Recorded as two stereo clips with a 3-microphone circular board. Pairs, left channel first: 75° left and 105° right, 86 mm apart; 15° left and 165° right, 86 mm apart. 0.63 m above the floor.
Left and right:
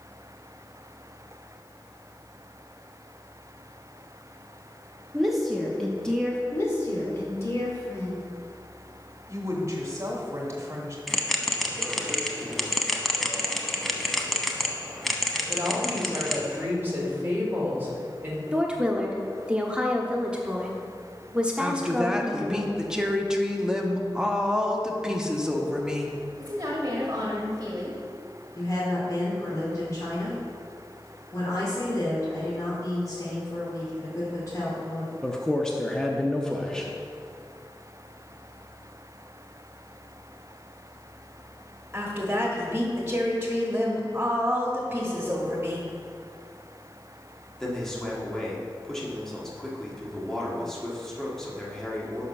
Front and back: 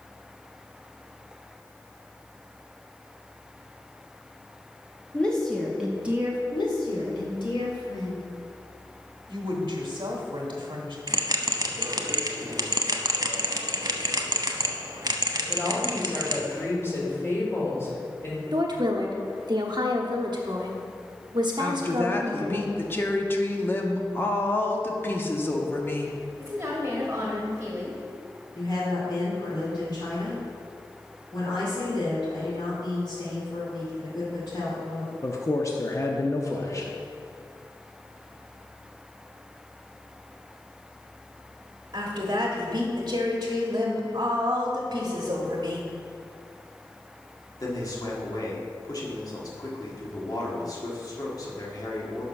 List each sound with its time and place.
5.1 s a woman speaking: 25° right, 1.1 m; by 6.4 s 145° left, 1.3 m
6.5 s a woman speaking: 20° left, 2.5 m
9.3 s a woman speaking: 155° right, 1.1 m
11.1 s a bell: 165° left, 0.8 m
15.5 s a woman speaking: 40° right, 2 m
18.5 s a woman speaking: straight behind, 1.1 m
21.6 s a woman speaking: 30° right, 0.8 m
26.4 s a woman speaking: 115° right, 1.4 m
28.6 s a woman speaking: 35° left, 2.5 m
35.2 s a man speaking: 5° right, 0.7 m
41.9 s a woman speaking: 170° right, 1.3 m
47.6 s a man speaking: 10° right, 1.5 m